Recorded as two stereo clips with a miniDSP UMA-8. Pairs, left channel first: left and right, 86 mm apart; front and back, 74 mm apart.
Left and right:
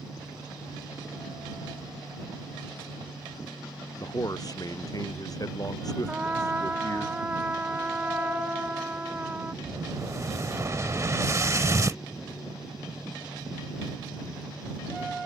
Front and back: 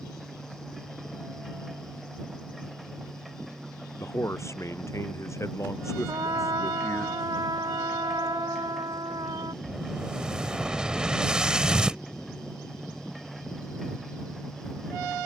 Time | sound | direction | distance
4.0 | a man speaking | 45° left | ?
6.1 | a trumpet | 160° right | ?
9.6 | an explosion | 110° right | ?